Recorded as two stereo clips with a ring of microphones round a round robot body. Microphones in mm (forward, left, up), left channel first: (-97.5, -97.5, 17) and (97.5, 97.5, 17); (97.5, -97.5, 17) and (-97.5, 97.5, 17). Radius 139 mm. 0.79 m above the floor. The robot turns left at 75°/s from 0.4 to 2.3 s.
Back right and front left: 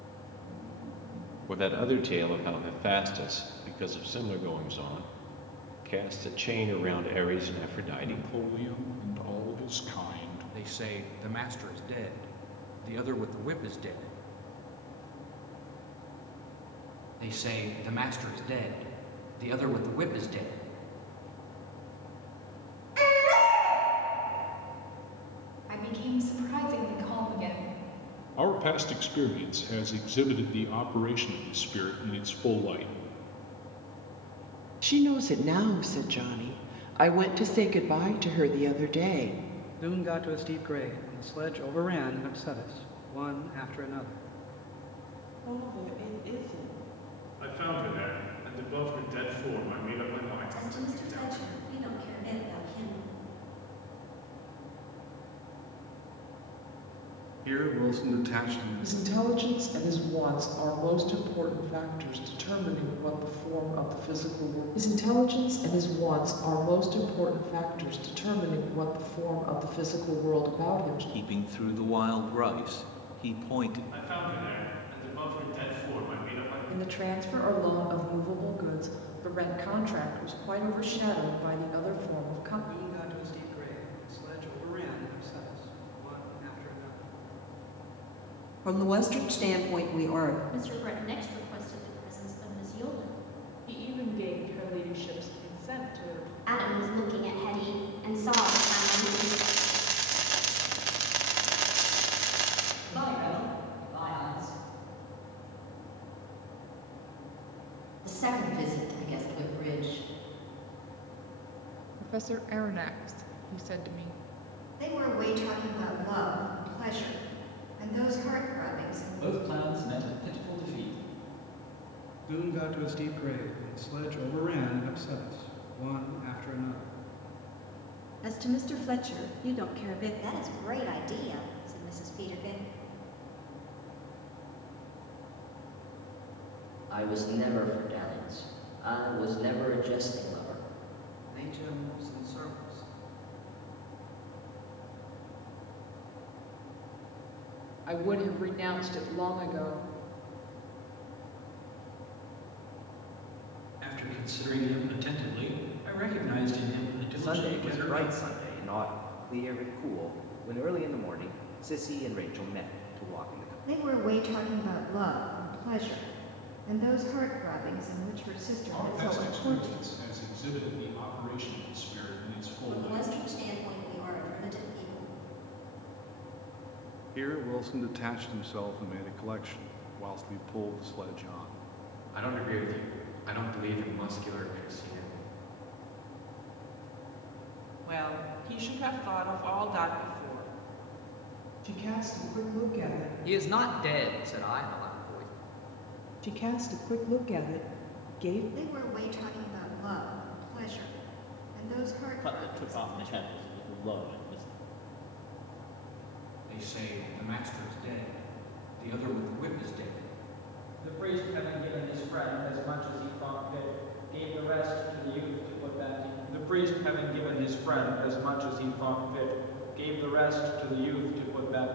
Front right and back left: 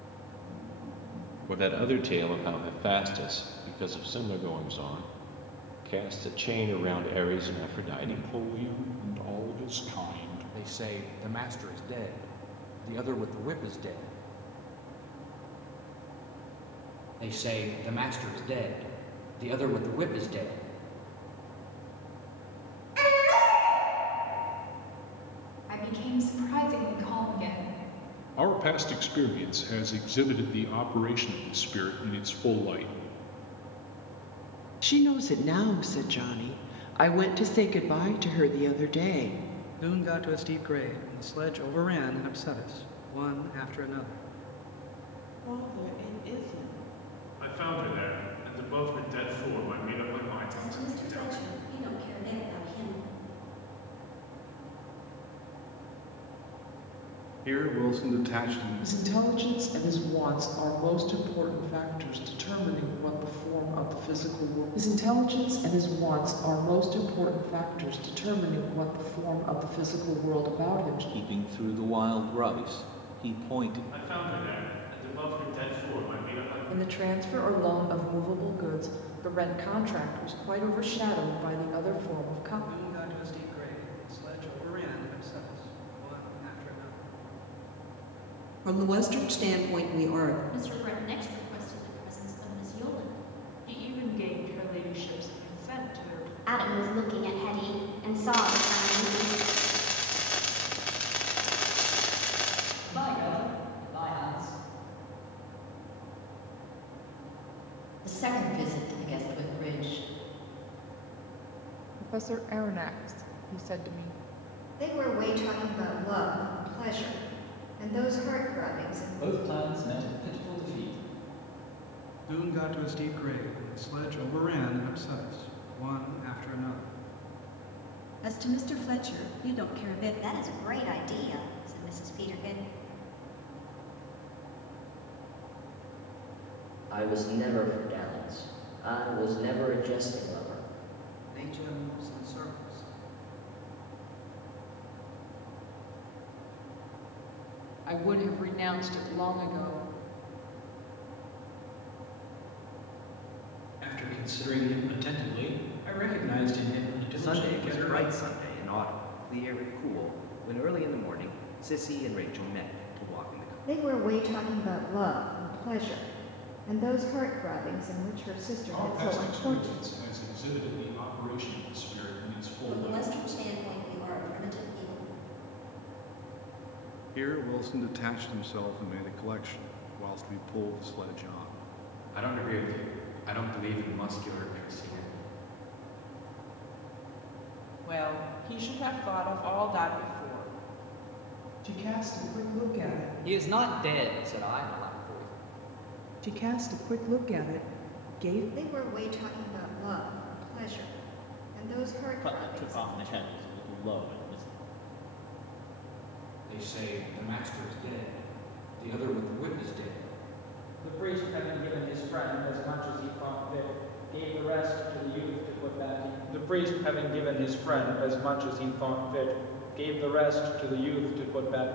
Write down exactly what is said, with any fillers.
Or that other tale of how Hephaestus, because of similar goings on, cast a chain around Ares and Aphrodite. Napoleon and all of his kind. They say the master is dead. The other with the whip is dead. They say the master is dead. The other with the whip is dead. I became surprisingly calm again. Our past experience has exhibited the operation of the spirit in its full light. She knows it now, said Johnny. I went to say goodbye to her the other day. Boone got to a steep grade, and the sledge overran and upset us, one after another. Father, it isn't. I found her there, and above her dead form I made up my mind to send it down to her. We don't care anything about him. Here, Wilson detached him. His intelligence and his wants are most important factors determining what the form of the physical world. His intelligence and his wants are most important factors determining what the form of the physical world about him. Peeping through the wild grubs, he pointed. I found her there, and above her dead form I made up my mind. In the transfer or loan of movable goods, the rent contract was quite overshadowed by the other form of company. Boone got to a steep grade, the sledge overran and upset us, one after another. From the Western standpoint, we are. Mister Brett next requested the presence of Miss Yolen. He even gained her ladyship's consent to her. Adam was looking at Hetty and saw the time. Bye, Greta. Bye, Hans. The second visit to the Guestwick Bridge. Professor Aronnax, he said to me. They were away talking about love and pleasure. And those heart rubbings. Both plans met a pitiful defeat. Boone got to a steep grade. The sledge overran and upset us, one after another. As to Mister Fletcher, you don't care a bit. That is a great idea, said Missus Peterkin. I was never for dalliance. I was never a jesting lover. H M moves in circles. I would have renounced it long ago. After considering him attentively, I recognized in him a Sunday was a bright Sunday in autumn, clear and cool, when early in the morning, Sissy and Rachel met to walk in the car. They were away talking about love and pleasure, and those heart throbbings in which her sister had so important. Has exhibited the operation of the spirit in its full light. From the Western standpoint, we are a primitive people. Here, Wilson detached himself and made a collection, whilst we pulled the sledge on. I don't agree with you. I don't believe in muscular exterior. Well, he should have thought of all that before. She cast a quick look at it. He is not dead, said I, my loud boy. She cast a quick look at it, gave... They were away talking about love and pleasure, and those heart... Putnam took off my head was a little low and listened. They say the master is dead. The other with the whip is dead. The priest, having given his friend as much as he thought fit, gave the rest to the youth to put back in. The priest, having given his friend as much as he thought fit, gave the rest to the youth to put back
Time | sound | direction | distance
1.5 | a man speaking | 140° left | 0.6 m
8.0 | a man speaking | 165° right | 0.7 m
10.5 | a man speaking | 65° left | 0.6 m
17.2 | a man speaking | 65° left | 1.1 m
23.0 | a baby crying | 75° left | 3.5 m
25.7 | a woman speaking | straight ahead | 2.5 m
28.4 | a man speaking | 80° right | 0.6 m
34.8 | a woman speaking | 5° right | 0.6 m
39.8 | a man speaking | 50° right | 0.5 m
45.5 | a woman speaking | 15° right | 1.7 m
47.4 | a man speaking | 10° right | 2.5 m
50.5 | a woman speaking | 60° left | 4.5 m
57.5 | a man speaking | 50° left | 1.1 m
58.8 | a woman speaking | straight ahead | 1.4 m
64.8 | a woman speaking | 170° left | 1.1 m
71.1 | a man speaking | 155° right | 0.6 m
73.9 | a man speaking | 60° left | 4.5 m
76.7 | a woman speaking | 90° left | 1.4 m
82.7 | a man speaking | 95° left | 1.8 m
88.7 | a woman speaking | 140° left | 1.1 m
90.5 | a woman speaking | 50° right | 1.8 m
93.7 | a woman speaking | 35° right | 2 m
96.5 | a woman speaking | 45° left | 3 m
98.3 | frying | 40° left | 0.6 m
102.8 | a man speaking | 5° left | 3 m
108.0 | a woman speaking | 20° left | 3.5 m
112.0 | a woman speaking | 60° left | 0.5 m
114.8 | a woman speaking | 50° left | 3.5 m
119.2 | a man speaking | 35° left | 4.5 m
122.3 | a man speaking | 75° right | 1.1 m
128.2 | a woman speaking | 50° right | 0.9 m
130.2 | a woman speaking | 30° right | 1.6 m
136.9 | a man speaking | 75° left | 2 m
141.3 | a man speaking | 5° left | 2.5 m
147.9 | a woman speaking | 40° right | 1.3 m
153.8 | a man speaking | 15° left | 2.5 m
157.1 | a man speaking | 30° right | 0.7 m
163.7 | a woman speaking | 35° left | 0.7 m
168.7 | a man speaking | 30° left | 4 m
172.7 | a woman speaking | 55° left | 4.5 m
177.2 | a man speaking | 40° right | 0.5 m
182.1 | a man speaking | 15° left | 2 m
187.9 | a woman speaking | 30° left | 1.2 m
191.6 | a woman speaking | 30° left | 3.5 m
193.2 | a man speaking | 170° right | 0.9 m
196.2 | a woman speaking | 170° left | 0.6 m
198.5 | a woman speaking | 80° left | 1.7 m
202.2 | a man speaking | 85° right | 0.6 m
206.5 | a man speaking | 65° left | 2.5 m
210.8 | a man speaking | 35° left | 2.5 m
216.3 | a man speaking | 45° left | 1.9 m